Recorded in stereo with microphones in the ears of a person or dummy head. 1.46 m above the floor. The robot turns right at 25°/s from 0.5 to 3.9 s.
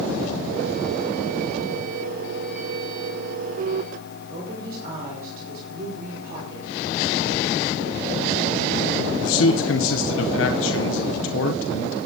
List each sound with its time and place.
4.3 s a woman speaking: 55° right (ahead or behind), 5.5 m
9.2 s a man speaking: 70° left (ahead or behind), 0.9 m